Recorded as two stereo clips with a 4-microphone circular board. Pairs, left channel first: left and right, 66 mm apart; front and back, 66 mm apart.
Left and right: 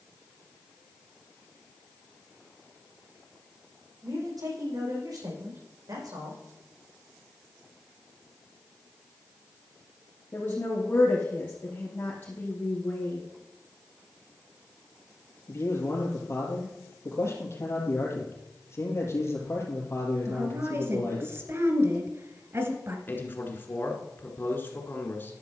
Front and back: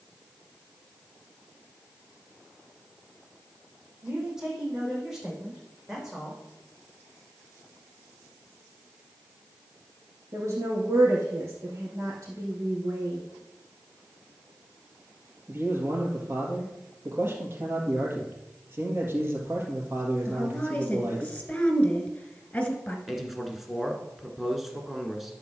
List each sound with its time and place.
4.0 s a man speaking: 95° right, 5 m
10.3 s a woman speaking: 150° left, 3 m
15.5 s a man speaking: 130° left, 3.5 m
20.3 s a woman speaking: 65° right, 2.0 m
23.1 s a man speaking: 95° left, 1.8 m